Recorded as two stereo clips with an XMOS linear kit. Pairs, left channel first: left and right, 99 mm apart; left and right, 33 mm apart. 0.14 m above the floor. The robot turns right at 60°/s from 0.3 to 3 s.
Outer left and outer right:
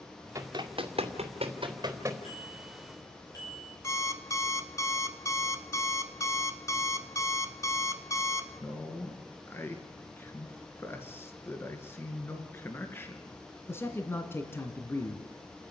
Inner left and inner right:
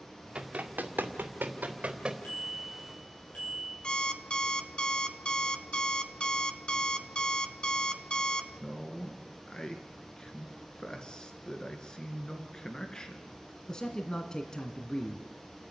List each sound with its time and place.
0.3 s running footsteps: 35° right (ahead or behind), 2.5 m; by 2.1 s 25° right (ahead or behind), 3 m
2.2 s a bicycle bell: 95° left, 9 m; by 3.7 s 140° left, 9 m
3.8 s an alarm clock: 30° left (ahead or behind), 1.1 m
8.6 s a man speaking: 25° left (ahead or behind), 2.5 m
13.7 s a man speaking: 25° left (ahead or behind), 1.7 m